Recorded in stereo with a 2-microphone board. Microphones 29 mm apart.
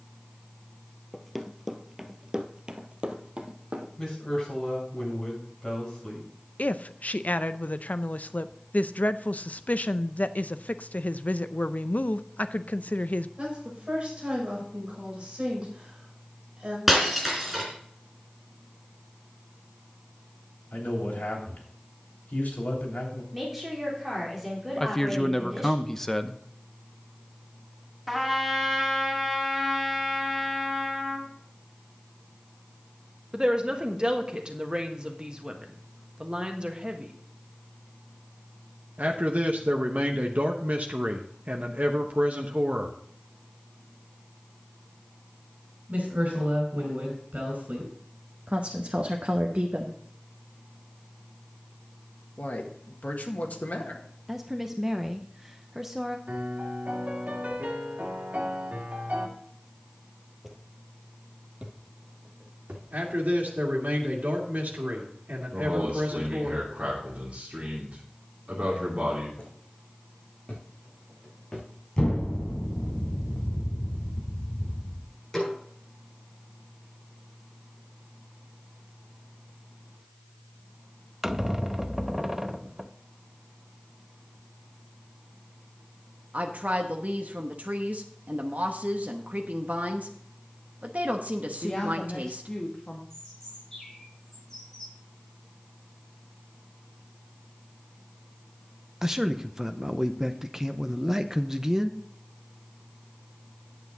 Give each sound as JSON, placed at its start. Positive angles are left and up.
{"t": 1.1, "sound": "running footsteps", "side_deg": 15, "distance_m": 1.1}
{"t": 4.0, "sound": "a man speaking", "side_deg": 20, "distance_m": 7.0}
{"t": 6.6, "sound": "a woman speaking", "side_deg": 60, "distance_m": 0.5}
{"t": 13.4, "sound": "a woman speaking", "side_deg": -40, "distance_m": 5.5}
{"t": 16.9, "sound": "breaking glass", "side_deg": -5, "distance_m": 3.5}
{"t": 20.7, "sound": "a man speaking", "side_deg": 75, "distance_m": 3.0}
{"t": 23.3, "sound": "a woman speaking", "side_deg": -10, "distance_m": 3.5}
{"t": 24.8, "sound": "a man speaking", "side_deg": 10, "distance_m": 0.7}
{"t": 28.1, "sound": "a trumpet", "side_deg": 5, "distance_m": 1.9}
{"t": 33.3, "sound": "a woman speaking", "side_deg": -30, "distance_m": 1.5}
{"t": 39.0, "sound": "a man speaking", "side_deg": -65, "distance_m": 0.9}
{"t": 45.9, "sound": "a man speaking", "side_deg": -70, "distance_m": 4.0}
{"t": 48.5, "sound": "a woman speaking", "side_deg": -50, "distance_m": 0.9}
{"t": 52.4, "sound": "a man speaking", "side_deg": 65, "distance_m": 1.7}
{"t": 54.3, "sound": "a woman speaking", "side_deg": -15, "distance_m": 0.7}
{"t": 56.3, "sound": "a piano", "side_deg": -70, "distance_m": 1.9}
{"t": 60.4, "sound": "footsteps", "side_deg": 0, "distance_m": 1.3}
{"t": 62.9, "sound": "a man speaking", "side_deg": -85, "distance_m": 2.0}
{"t": 65.5, "sound": "a man speaking", "side_deg": -40, "distance_m": 3.0}
{"t": 69.4, "sound": "footsteps", "side_deg": 40, "distance_m": 3.5}
{"t": 72.0, "sound": "an explosion", "side_deg": 25, "distance_m": 3.5}
{"t": 75.3, "sound": "a snare drum", "side_deg": 10, "distance_m": 6.5}
{"t": 81.2, "sound": "a squeak", "side_deg": -15, "distance_m": 0.5}
{"t": 86.3, "sound": "a woman speaking", "side_deg": -70, "distance_m": 1.0}
{"t": 91.6, "sound": "a woman speaking", "side_deg": 25, "distance_m": 1.5}
{"t": 93.1, "sound": "a bird", "side_deg": 15, "distance_m": 4.5}
{"t": 99.0, "sound": "a man speaking", "side_deg": -20, "distance_m": 0.6}